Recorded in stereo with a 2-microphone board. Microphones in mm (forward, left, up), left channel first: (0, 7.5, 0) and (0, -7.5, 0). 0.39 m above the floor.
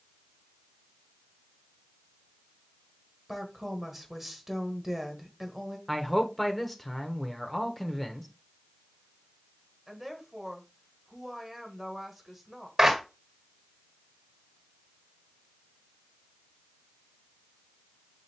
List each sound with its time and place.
3.3 s a woman speaking: 20° right (ahead or behind), 1.2 m
5.9 s a man speaking: 5° left (ahead or behind), 0.8 m
9.9 s a woman speaking: 15° right (ahead or behind), 1.3 m
12.8 s a clap: 40° right (ahead or behind), 1.5 m